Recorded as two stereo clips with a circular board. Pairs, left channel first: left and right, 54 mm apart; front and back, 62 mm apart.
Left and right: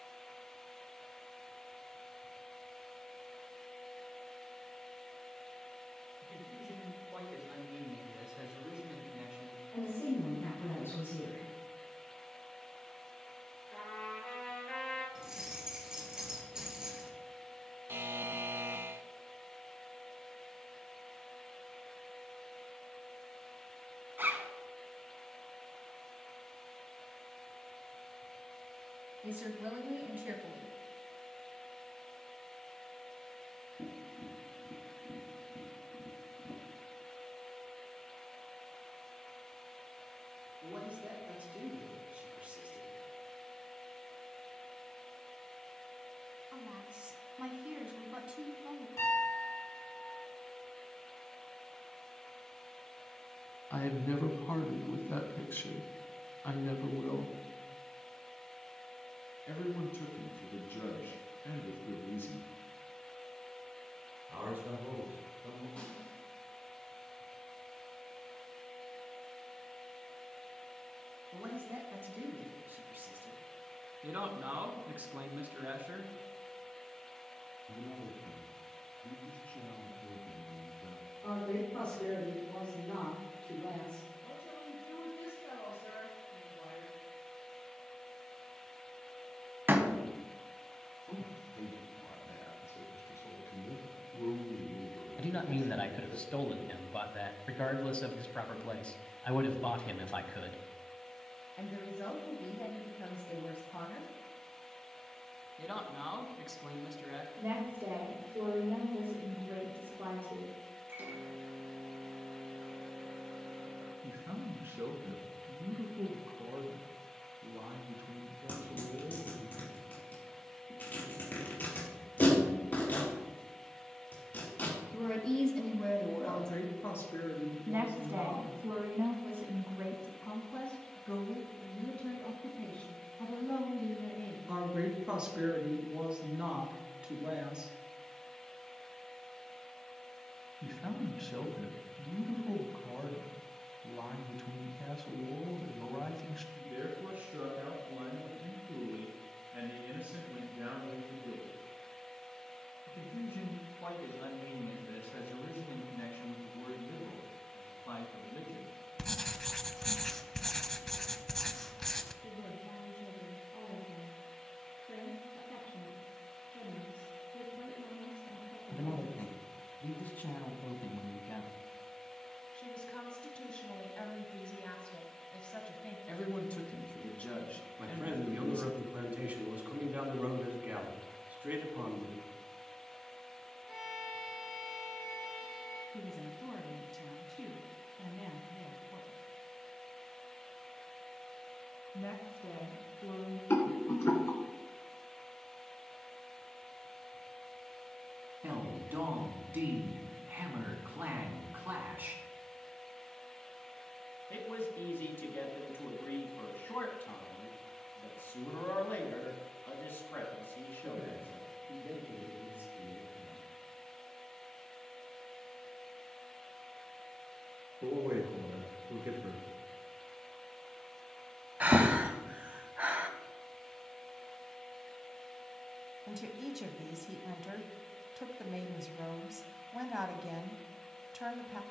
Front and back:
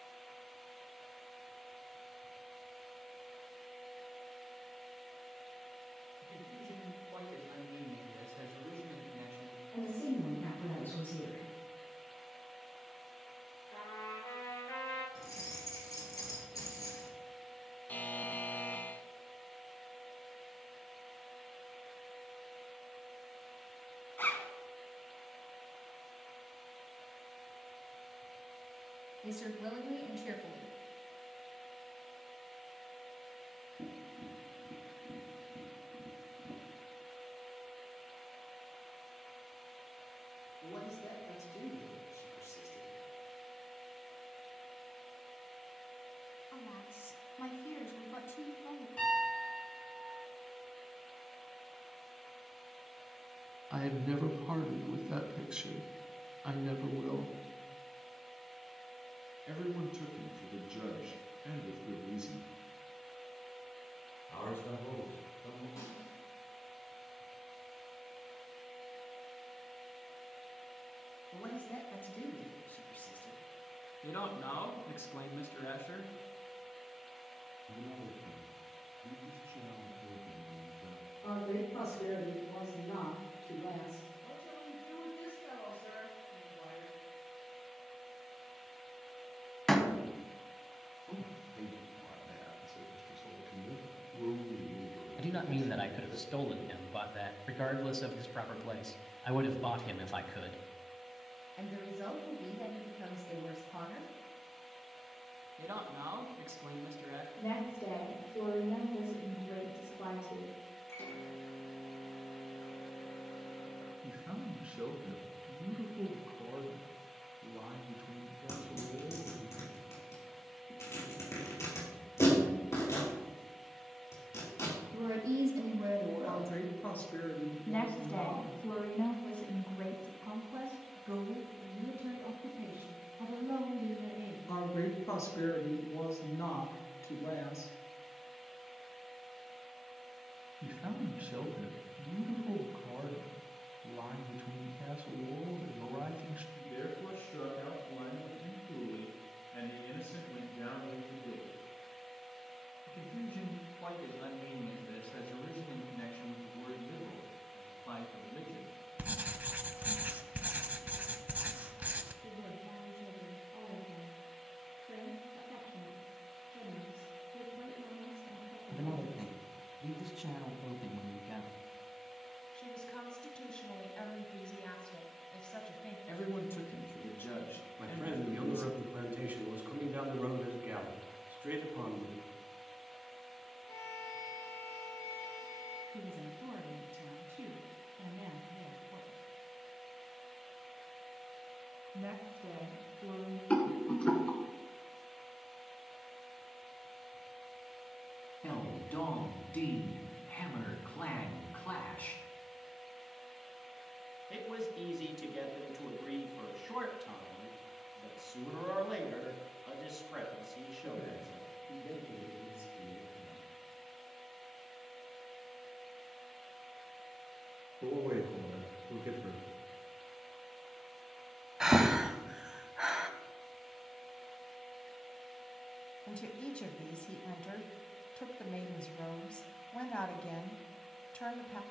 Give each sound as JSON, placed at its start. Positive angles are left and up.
{"t": 6.2, "sound": "a man speaking", "azimuth_deg": -175, "distance_m": 4.0}
{"t": 9.7, "sound": "a woman speaking", "azimuth_deg": 50, "distance_m": 5.0}
{"t": 13.7, "sound": "a trumpet", "azimuth_deg": 15, "distance_m": 2.5}
{"t": 15.2, "sound": "keys jangling", "azimuth_deg": -15, "distance_m": 3.0}
{"t": 17.9, "sound": "a buzzer", "azimuth_deg": -55, "distance_m": 0.5}
{"t": 24.2, "sound": "a zipper", "azimuth_deg": -50, "distance_m": 1.1}
{"t": 29.2, "sound": "a woman speaking", "azimuth_deg": -100, "distance_m": 1.4}
{"t": 33.8, "sound": "tapping", "azimuth_deg": 175, "distance_m": 2.0}
{"t": 40.6, "sound": "a man speaking", "azimuth_deg": -25, "distance_m": 5.0}
{"t": 46.5, "sound": "a woman speaking", "azimuth_deg": -30, "distance_m": 1.5}
{"t": 49.0, "sound": "a piano", "azimuth_deg": 70, "distance_m": 5.5}
{"t": 53.7, "sound": "a woman speaking", "azimuth_deg": 110, "distance_m": 1.4}
{"t": 59.5, "sound": "a man speaking", "azimuth_deg": 105, "distance_m": 1.4}
{"t": 64.3, "sound": "a man speaking", "azimuth_deg": -45, "distance_m": 4.5}
{"t": 65.8, "sound": "a snare drum", "azimuth_deg": 25, "distance_m": 4.5}
{"t": 71.3, "sound": "a man speaking", "azimuth_deg": -55, "distance_m": 2.0}
{"t": 74.0, "sound": "a man speaking", "azimuth_deg": -40, "distance_m": 1.7}
{"t": 77.7, "sound": "a man speaking", "azimuth_deg": 145, "distance_m": 2.5}
{"t": 81.2, "sound": "a woman speaking", "azimuth_deg": 20, "distance_m": 5.5}
{"t": 84.2, "sound": "a woman speaking", "azimuth_deg": 50, "distance_m": 4.5}
{"t": 89.7, "sound": "a door slam", "azimuth_deg": -80, "distance_m": 1.4}
{"t": 91.1, "sound": "a man speaking", "azimuth_deg": 95, "distance_m": 3.5}
{"t": 95.2, "sound": "a man speaking", "azimuth_deg": 75, "distance_m": 1.0}
{"t": 101.6, "sound": "a woman speaking", "azimuth_deg": 95, "distance_m": 1.4}
{"t": 105.6, "sound": "a man speaking", "azimuth_deg": 175, "distance_m": 1.7}
{"t": 107.4, "sound": "a woman speaking", "azimuth_deg": -40, "distance_m": 5.5}
{"t": 110.9, "sound": "a microwave", "azimuth_deg": -40, "distance_m": 3.0}
{"t": 114.0, "sound": "a man speaking", "azimuth_deg": -115, "distance_m": 2.5}
{"t": 118.5, "sound": "tearing paper", "azimuth_deg": 40, "distance_m": 4.5}
{"t": 124.9, "sound": "a woman speaking", "azimuth_deg": 165, "distance_m": 3.5}
{"t": 126.2, "sound": "a woman speaking", "azimuth_deg": 60, "distance_m": 3.0}
{"t": 127.7, "sound": "a woman speaking", "azimuth_deg": -60, "distance_m": 2.0}
{"t": 130.2, "sound": "a woman speaking", "azimuth_deg": 150, "distance_m": 2.0}
{"t": 134.5, "sound": "a woman speaking", "azimuth_deg": -20, "distance_m": 3.0}
{"t": 140.6, "sound": "a man speaking", "azimuth_deg": 170, "distance_m": 1.4}
{"t": 146.6, "sound": "a man speaking", "azimuth_deg": -40, "distance_m": 1.9}
{"t": 152.9, "sound": "a man speaking", "azimuth_deg": 55, "distance_m": 2.5}
{"t": 159.0, "sound": "writing", "azimuth_deg": 165, "distance_m": 0.6}
{"t": 162.2, "sound": "a woman speaking", "azimuth_deg": 130, "distance_m": 3.5}
{"t": 168.7, "sound": "a man speaking", "azimuth_deg": 95, "distance_m": 1.4}
{"t": 172.5, "sound": "a woman speaking", "azimuth_deg": 50, "distance_m": 1.2}
{"t": 176.1, "sound": "a man speaking", "azimuth_deg": 35, "distance_m": 1.8}
{"t": 177.8, "sound": "a man speaking", "azimuth_deg": -135, "distance_m": 2.0}
{"t": 183.7, "sound": "a violin", "azimuth_deg": -10, "distance_m": 3.5}
{"t": 185.9, "sound": "a woman speaking", "azimuth_deg": 170, "distance_m": 1.2}
{"t": 191.9, "sound": "a woman speaking", "azimuth_deg": 125, "distance_m": 2.0}
{"t": 193.5, "sound": "a rattle", "azimuth_deg": 65, "distance_m": 1.8}
{"t": 198.4, "sound": "a man speaking", "azimuth_deg": -55, "distance_m": 2.5}
{"t": 204.3, "sound": "a man speaking", "azimuth_deg": 90, "distance_m": 1.9}
{"t": 210.8, "sound": "a man speaking", "azimuth_deg": -40, "distance_m": 3.5}
{"t": 217.8, "sound": "a man speaking", "azimuth_deg": -135, "distance_m": 3.0}
{"t": 221.6, "sound": "breathing", "azimuth_deg": -105, "distance_m": 0.8}
{"t": 226.1, "sound": "a woman speaking", "azimuth_deg": -15, "distance_m": 1.0}